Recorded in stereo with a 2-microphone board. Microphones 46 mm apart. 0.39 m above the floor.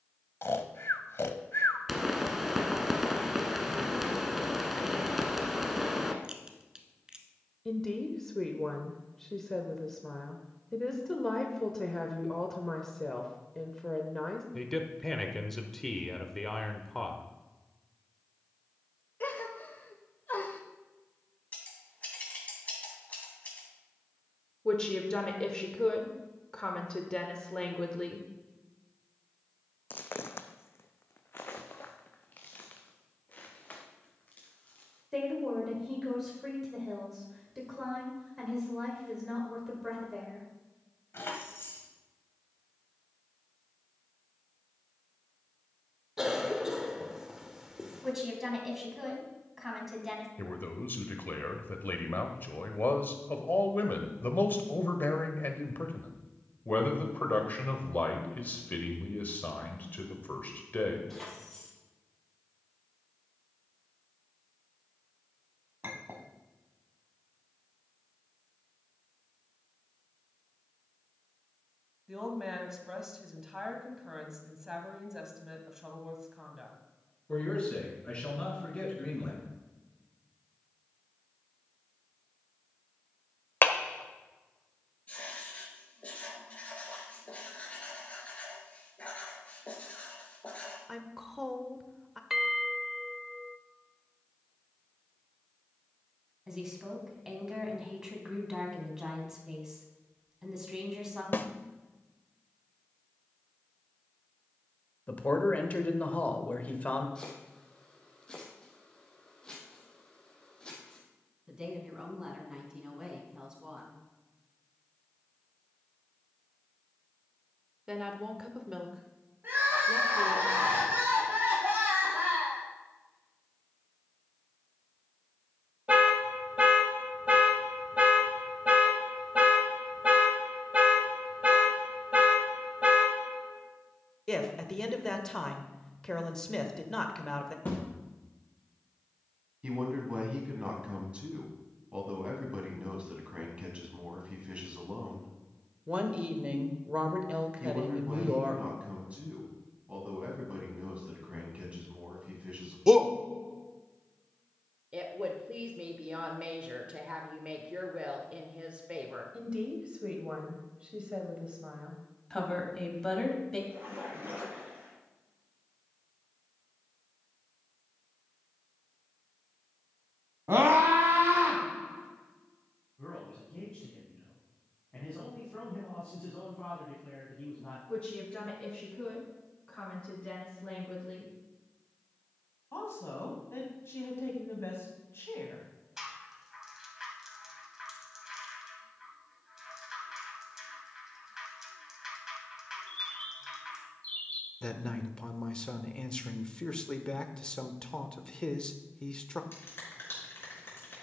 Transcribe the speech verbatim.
"Indeed, sweet one," she said with a smile, "it is delightful to have you all to myself, and for a nice—" They dipped pannikins of tea out of the iron pot. "Would she have done it if she could?" commented Denis languidly. Say the word and he goes free to the hills. Decline, and his life is not worth a breath of air. "Would she have done it if she could?" commented Denis. There were those who declared that Lady Mountjoy was, of all women, the most overbearing and impertinent. Whether the production of light is fittingly assigned to the first day. The old man expressed his entire concurrence in Savareen's estimate of Shuttleworth's conduct. "For your sake, I shall not forget Greenland." "I'm cold." I As he spoke, anger and hatred grew dark in the giant's face, and the stranger sunk. The porter entered in the hall, where he found the date of your own letter, nineteen oh eight, tells what? Then add one cup of milk. Let cool. If, at the end of that time, Carolyn Smith did not come out of that... He wondered why he could not come too, although everybody knows that a crane catches more if he fishes alone. One evening, Robert L. Cutting of New York... He wondered why he could not come too, although everybody knows that a crane catches more if he fishes... Oh! It would please me beyond measure to have you make your will in his favor. "Indeed, sweet one," she said with a smile. Cover a buttered bacon. Ah! Girl was engaged to him, you know, and has only thrown him off since his own father declared that he was not... "Would she have done it if she could?" commented Denis languidly. Also, that she had taken the best chair. That night, upon my son answering fiercely back to some taunt of his, he struck...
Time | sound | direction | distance
0.4 | snoring | 65° left (ahead or behind) | 0.6 m
1.9 | a pop | 5° right (ahead or behind) | 1.2 m
6.2 | a crack | 20° right (ahead or behind) | 1.1 m
7.7 | a woman speaking | 10° left (ahead or behind) | 1.0 m
14.5 | a man speaking | 5° left (ahead or behind) | 0.9 m
19.2 | a gasp | 45° left (ahead or behind) | 1.2 m
21.5 | scissors | 30° left (ahead or behind) | 2.5 m
24.6 | a woman speaking | 20° left (ahead or behind) | 1.2 m
29.9 | footsteps | 40° left (ahead or behind) | 0.8 m
35.1 | a woman speaking | 5° right (ahead or behind) | 1.7 m
41.1 | keys jangling | 60° left (ahead or behind) | 1.7 m
46.2 | a cough | 15° right (ahead or behind) | 1.1 m
48.0 | a woman speaking | 10° right (ahead or behind) | 3 m
50.4 | a man speaking | 45° left (ahead or behind) | 1.2 m
56.6 | a man speaking | 40° left (ahead or behind) | 1.7 m
61.1 | keys jangling | 5° left (ahead or behind) | 5.5 m
65.8 | a clink | 50° right (ahead or behind) | 1.5 m
72.1 | a woman speaking | 10° right (ahead or behind) | 2.0 m
77.3 | a man speaking | 25° left (ahead or behind) | 4 m
83.6 | a clap | 45° left (ahead or behind) | 1.0 m
85.1 | writing | 30° left (ahead or behind) | 3 m
90.9 | a woman speaking | 5° right (ahead or behind) | 1.0 m
92.3 | a bell | 5° right (ahead or behind) | 1.0 m
96.5 | a woman speaking | 10° right (ahead or behind) | 3 m
101.3 | a snare drum | 45° left (ahead or behind) | 0.6 m
105.1 | a man speaking | 35° left (ahead or behind) | 1.2 m
107.2 | chopping | 20° left (ahead or behind) | 3 m
111.5 | a woman speaking | 15° right (ahead or behind) | 3.5 m
117.9 | a woman speaking | 15° right (ahead or behind) | 0.9 m
119.4 | crying | 45° right (ahead or behind) | 5.5 m
125.9 | an alarm | 30° right (ahead or behind) | 3 m
134.3 | a man speaking | 10° left (ahead or behind) | 1.0 m
137.7 | a thud | 35° left (ahead or behind) | 4.5 m
139.6 | a man speaking | 25° right (ahead or behind) | 2.5 m
145.9 | a woman speaking | 25° right (ahead or behind) | 1.3 m
147.6 | a man speaking | 30° right (ahead or behind) | 3 m
152.9 | a shout | 10° right (ahead or behind) | 0.8 m
154.9 | a woman speaking | 25° right (ahead or behind) | 1.2 m
159.3 | a woman speaking | 25° right (ahead or behind) | 2.5 m
162.3 | a woman speaking | 15° left (ahead or behind) | 2.5 m
163.7 | a splash | 45° right (ahead or behind) | 5.5 m
170.5 | a scream | 65° right (ahead or behind) | 3 m
173.0 | a man speaking | 20° left (ahead or behind) | 3 m
177.9 | a woman speaking | 25° left (ahead or behind) | 3.5 m
182.7 | a woman speaking | 65° left (ahead or behind) | 3 m
186.0 | a rattle | 10° right (ahead or behind) | 2.5 m
192.9 | a bird | 30° left (ahead or behind) | 0.9 m
194.6 | a man speaking | 20° left (ahead or behind) | 0.8 m
199.5 | a finger snap | 60° left (ahead or behind) | 4 m